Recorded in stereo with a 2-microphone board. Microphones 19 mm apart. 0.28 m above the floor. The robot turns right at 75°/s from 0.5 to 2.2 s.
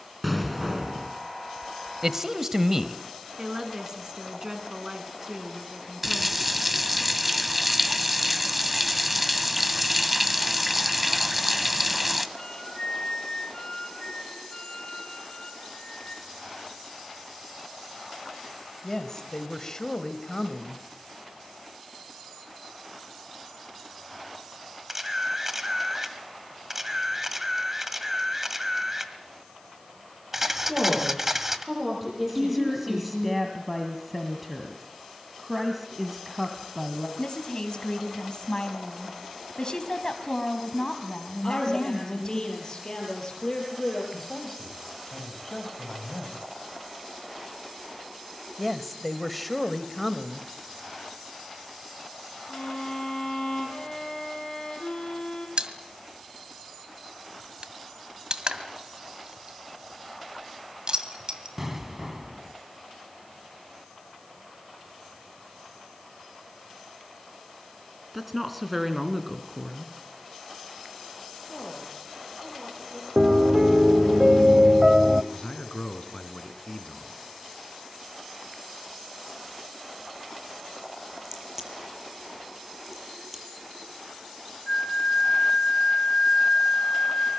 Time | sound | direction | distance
0.2 | an explosion | straight behind | 3.5 m
2.0 | a man speaking | 30° right (ahead or behind) | 1.0 m
3.4 | a woman speaking | 30° right (ahead or behind) | 3 m
6.0 | a running tap | 10° right (ahead or behind) | 1.1 m
12.4 | a flute | 60° left (ahead or behind) | 1.4 m
18.8 | a woman speaking | 25° left (ahead or behind) | 1.5 m
24.9 | a camera shutter | 15° right (ahead or behind) | 1.7 m
30.6 | a woman speaking | 10° right (ahead or behind) | 9.5 m
32.3 | a woman speaking | 5° right (ahead or behind) | 1.9 m
37.2 | a woman speaking | 45° left (ahead or behind) | 2.5 m
41.4 | a woman speaking | 35° left (ahead or behind) | 8.5 m
44.1 | a man speaking | 15° left (ahead or behind) | 8 m
48.6 | a woman speaking | centre (ahead or behind) | 1.2 m
52.5 | a violin | 55° left (ahead or behind) | 5.5 m
55.6 | a pop | 50° right (ahead or behind) | 1.9 m
61.6 | an explosion | 15° right (ahead or behind) | 1.2 m
68.1 | a woman speaking | 5° right (ahead or behind) | 2.5 m
71.5 | a woman speaking | 5° right (ahead or behind) | 6 m
73.2 | a piano | 25° right (ahead or behind) | 0.8 m
75.3 | a man speaking | 40° left (ahead or behind) | 3 m
81.2 | a crack | 10° right (ahead or behind) | 6 m
84.7 | a flute | 40° left (ahead or behind) | 5.5 m